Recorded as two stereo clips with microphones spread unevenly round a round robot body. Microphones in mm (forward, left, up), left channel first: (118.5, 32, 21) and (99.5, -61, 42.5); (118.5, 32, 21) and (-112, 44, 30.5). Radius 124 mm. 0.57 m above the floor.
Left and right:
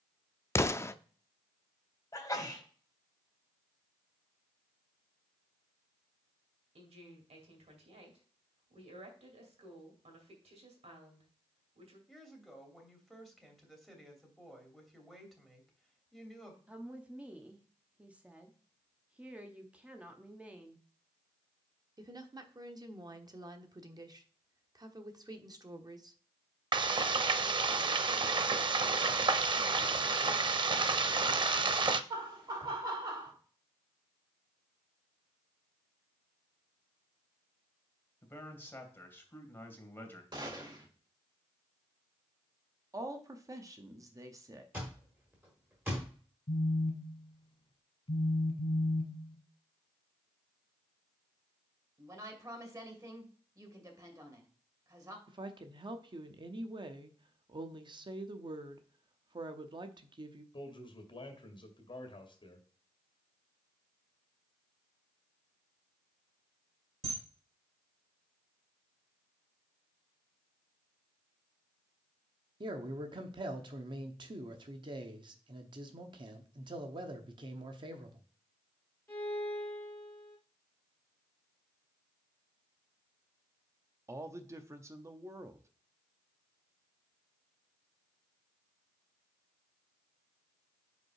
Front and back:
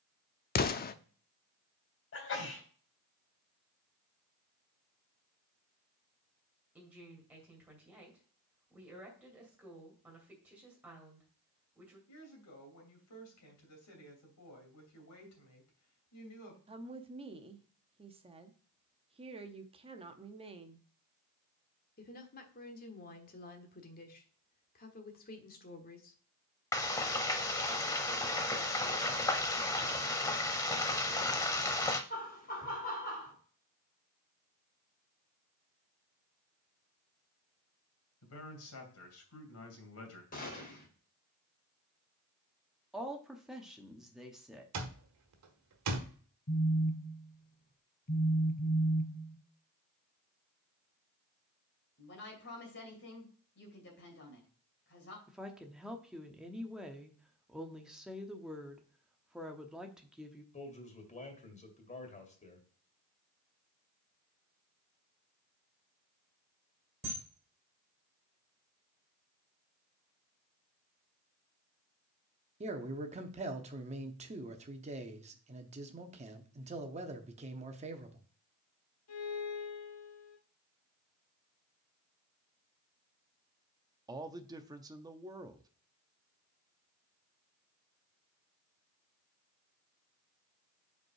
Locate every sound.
0.6 s an explosion: 35° left, 0.6 m
2.1 s a sneeze: 25° left, 3 m
6.8 s a woman speaking: 100° right, 2.5 m
12.1 s a woman speaking: 10° right, 3 m
16.7 s a woman speaking: 170° left, 0.8 m
22.0 s a woman speaking: 50° right, 1.2 m
26.7 s frying: 80° right, 0.5 m
32.1 s laughter: 55° right, 3 m
38.2 s a man speaking: 10° left, 2.5 m
40.3 s a gunshot: 55° right, 3 m
42.9 s a woman speaking: 95° right, 1.0 m
44.7 s an alarm clock: 175° left, 1.3 m
46.5 s a phone buzzing: 50° left, 0.9 m
52.0 s a woman speaking: 45° right, 2.5 m
55.3 s a woman speaking: 95° right, 0.8 m
60.5 s a man speaking: 55° left, 2 m
67.0 s a camera shutter: 100° right, 2.5 m
72.6 s a man speaking: 130° right, 0.9 m
79.1 s a violin: 10° left, 2.5 m
84.1 s a man speaking: 135° right, 0.6 m